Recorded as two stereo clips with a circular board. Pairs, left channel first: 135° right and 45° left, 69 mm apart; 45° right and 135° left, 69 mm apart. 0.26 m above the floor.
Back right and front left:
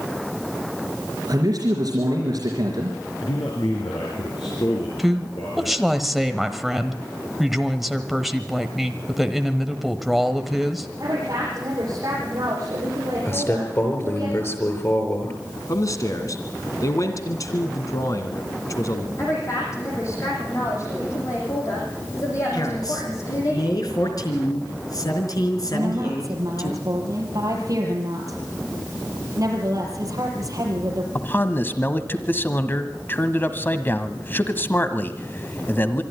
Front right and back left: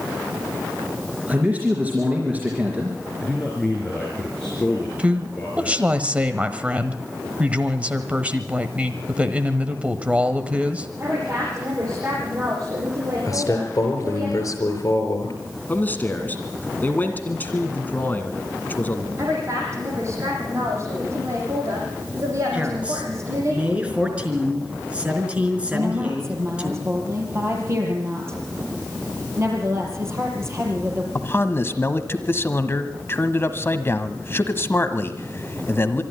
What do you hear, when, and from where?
1.3 s a man speaking: 65° left, 3.5 m
3.2 s a man speaking: 125° right, 4 m
5.0 s a woman speaking: 130° left, 1.0 m
11.0 s a woman speaking: 90° left, 7.5 m
13.3 s a man speaking: 85° right, 5 m
15.7 s a man speaking: 105° right, 2 m
19.2 s a woman speaking: straight behind, 10 m
22.5 s a man speaking: 155° right, 4 m
25.7 s a woman speaking: 85° left, 6 m
31.1 s a man speaking: 85° right, 1.3 m